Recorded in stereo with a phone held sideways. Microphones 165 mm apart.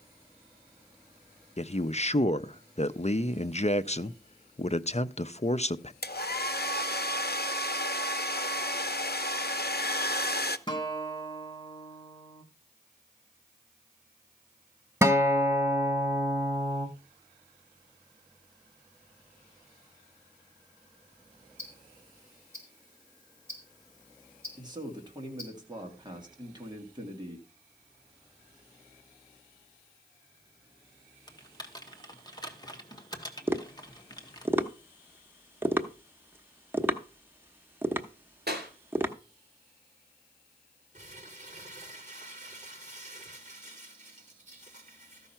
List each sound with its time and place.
1.6 s a man speaking: 40° left (ahead or behind), 0.5 m
6.0 s a hair dryer: 75° left (ahead or behind), 0.7 m
10.7 s a guitar: 25° left (ahead or behind), 1.4 m
15.0 s a guitar: 15° right (ahead or behind), 1.2 m
21.6 s ticking: 15° right (ahead or behind), 6 m
24.6 s a man speaking: 25° right (ahead or behind), 2.5 m
31.3 s typing on a keyboard: 25° left (ahead or behind), 1.4 m
33.5 s tapping: 15° right (ahead or behind), 0.9 m
38.5 s a clap: 75° right (ahead or behind), 3 m
40.9 s crumpling: 45° right (ahead or behind), 3.5 m